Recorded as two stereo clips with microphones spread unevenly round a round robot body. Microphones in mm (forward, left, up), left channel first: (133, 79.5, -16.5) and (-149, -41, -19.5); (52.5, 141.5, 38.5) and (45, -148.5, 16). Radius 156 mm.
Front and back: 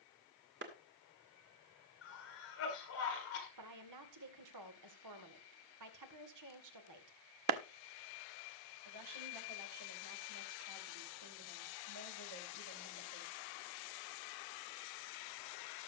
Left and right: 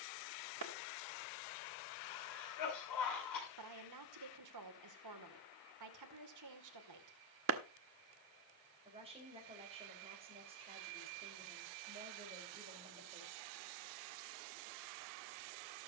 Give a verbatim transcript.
But I am not to be controlled as formerly. My temper has changed of late. A rushing recollection of Maximus tragedy came to him, more vivid even than the first.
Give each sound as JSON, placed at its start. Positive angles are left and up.
{"t": 0.6, "sound": "a clap", "azimuth_deg": -100, "distance_m": 1.8}
{"t": 2.0, "sound": "a cough", "azimuth_deg": 70, "distance_m": 10.0}
{"t": 3.6, "sound": "a woman speaking", "azimuth_deg": -120, "distance_m": 2.0}
{"t": 7.5, "sound": "a clap", "azimuth_deg": -135, "distance_m": 0.7}
{"t": 8.8, "sound": "a woman speaking", "azimuth_deg": -165, "distance_m": 3.5}